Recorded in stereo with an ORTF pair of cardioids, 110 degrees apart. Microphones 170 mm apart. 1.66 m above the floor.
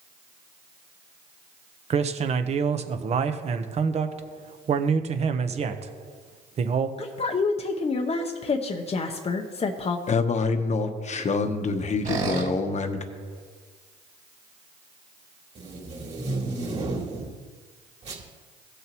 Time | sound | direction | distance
1.9 | a man speaking | 35° right | 1.0 m
7.0 | a woman speaking | 35° left | 0.9 m
10.1 | a man speaking | 40° left | 1.1 m
12.0 | a squeak | 45° right | 3.5 m
15.6 | tape being pulled | 40° right | 3.5 m